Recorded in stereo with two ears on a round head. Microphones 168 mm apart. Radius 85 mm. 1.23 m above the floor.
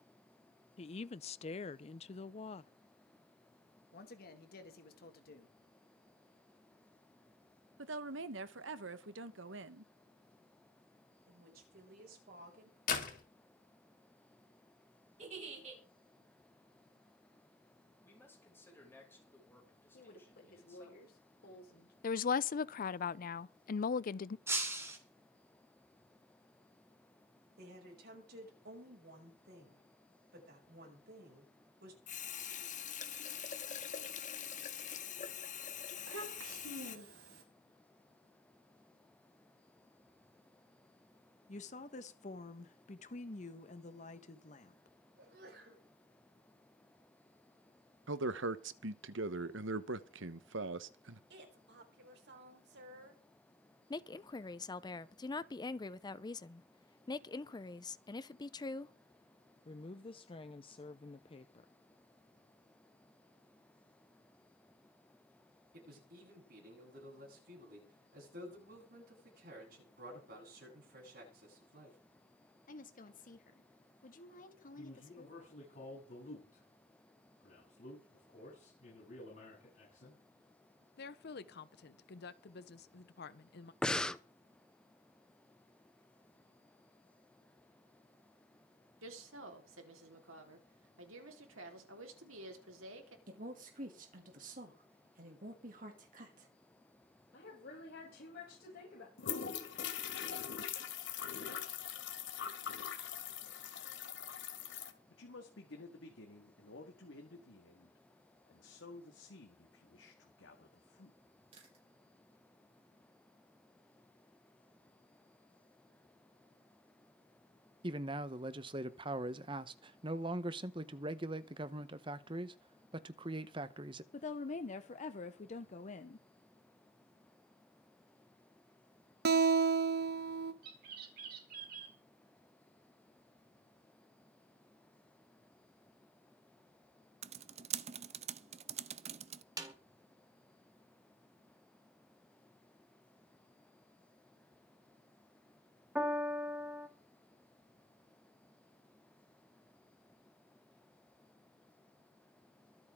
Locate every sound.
0.8 s a woman speaking: 35° left (ahead or behind), 0.5 m
3.9 s a man speaking: 55° left (ahead or behind), 2 m
7.8 s a woman speaking: 75° right (ahead or behind), 1.2 m
11.3 s a woman speaking: 50° right (ahead or behind), 6 m
12.9 s a door slam: 45° left (ahead or behind), 3.5 m
15.2 s a giggle: 35° right (ahead or behind), 6.5 m
18.0 s a man speaking: 15° left (ahead or behind), 6.5 m
19.9 s a woman speaking: 55° left (ahead or behind), 4.5 m
22.0 s a woman speaking: 45° left (ahead or behind), 0.5 m
24.5 s breaking glass: 15° right (ahead or behind), 3 m
27.6 s a woman speaking: 55° right (ahead or behind), 6.5 m
32.1 s a running tap: 40° left (ahead or behind), 1.3 m
36.0 s a child speaking: 75° right (ahead or behind), 6 m
41.5 s a woman speaking: 40° left (ahead or behind), 1.3 m
45.2 s a sneeze: 60° right (ahead or behind), 8 m
48.1 s a man speaking: 75° right (ahead or behind), 1.1 m
51.3 s a woman speaking: 65° right (ahead or behind), 4 m
53.9 s a woman speaking: 20° left (ahead or behind), 0.7 m
59.6 s a woman speaking: 30° left (ahead or behind), 0.8 m
65.7 s a man speaking: 50° right (ahead or behind), 9.5 m
72.7 s a woman speaking: 45° left (ahead or behind), 2 m
74.8 s a man speaking: 45° left (ahead or behind), 8 m
81.0 s a woman speaking: 55° left (ahead or behind), 0.8 m
83.8 s breathing: 5° left (ahead or behind), 0.6 m
89.0 s a woman speaking: 75° right (ahead or behind), 4 m
93.3 s a woman speaking: 45° right (ahead or behind), 2.5 m
97.3 s a woman speaking: 55° left (ahead or behind), 7 m
99.2 s a toilet flushing: 70° left (ahead or behind), 2 m
105.1 s a man speaking: 65° left (ahead or behind), 1.9 m
111.5 s chewing: 30° right (ahead or behind), 5 m
117.8 s a man speaking: 25° right (ahead or behind), 0.9 m
124.1 s a woman speaking: 40° left (ahead or behind), 0.9 m
129.2 s a guitar: 60° right (ahead or behind), 1.2 m
130.6 s a bird: 50° right (ahead or behind), 3 m
137.2 s typing on a keyboard: 35° right (ahead or behind), 0.6 m
139.6 s a snare drum: 20° right (ahead or behind), 2 m
145.9 s a piano: 5° right (ahead or behind), 1.3 m